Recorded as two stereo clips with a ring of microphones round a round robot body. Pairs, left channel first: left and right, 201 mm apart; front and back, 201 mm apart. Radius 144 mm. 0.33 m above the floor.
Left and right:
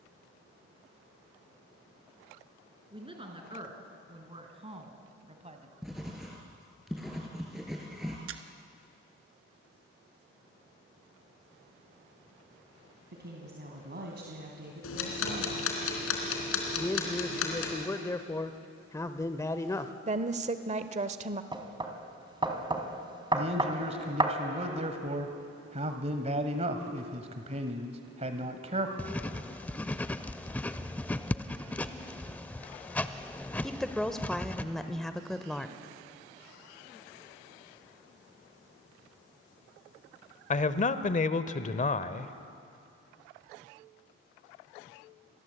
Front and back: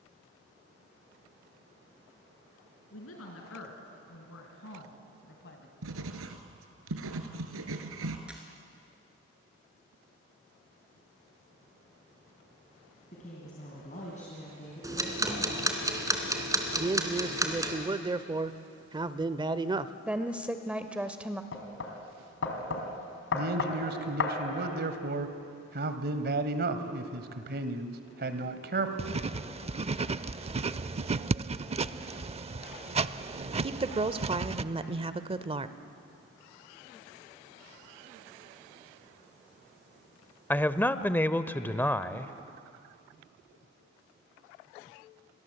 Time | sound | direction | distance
2.9 | a woman speaking | 25° right | 4.5 m
5.8 | writing | straight behind | 2.0 m
8.3 | a camera shutter | 95° right | 1.5 m
13.1 | a woman speaking | 60° right | 3 m
14.8 | ticking | 105° left | 3.5 m
16.8 | a man speaking | 145° left | 0.9 m
20.1 | a woman speaking | 100° right | 1.0 m
21.5 | knocking | 25° right | 2.5 m
23.3 | a man speaking | 150° right | 1.6 m
29.0 | writing | 165° left | 0.6 m
33.6 | a woman speaking | 175° left | 0.9 m
40.5 | a man speaking | 75° left | 1.0 m